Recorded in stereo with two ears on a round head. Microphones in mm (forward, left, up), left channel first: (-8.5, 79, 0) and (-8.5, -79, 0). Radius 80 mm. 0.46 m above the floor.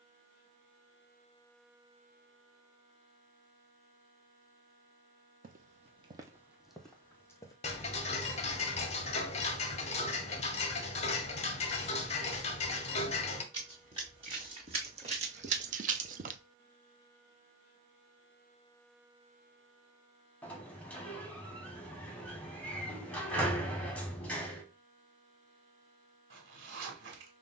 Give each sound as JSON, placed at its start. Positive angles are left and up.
{"t": 5.4, "sound": "footsteps", "side_deg": -50, "distance_m": 0.7}
{"t": 7.6, "sound": "ticking", "side_deg": 35, "distance_m": 0.8}
{"t": 13.5, "sound": "running footsteps", "side_deg": -25, "distance_m": 1.9}
{"t": 20.4, "sound": "a sliding door", "side_deg": 5, "distance_m": 1.3}
{"t": 26.3, "sound": "a zipper", "side_deg": -70, "distance_m": 1.5}